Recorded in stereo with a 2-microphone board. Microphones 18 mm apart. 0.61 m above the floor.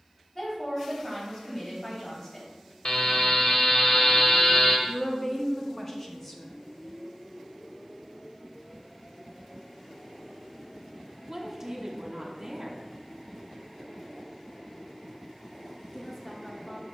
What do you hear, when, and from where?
0.3 s a woman speaking: 40° left (ahead or behind), 3 m
2.9 s a buzzer: 50° left (ahead or behind), 0.9 m
4.9 s a woman speaking: 20° left (ahead or behind), 0.9 m
11.2 s a woman speaking: 25° right (ahead or behind), 1.2 m
15.9 s a woman speaking: 20° left (ahead or behind), 0.6 m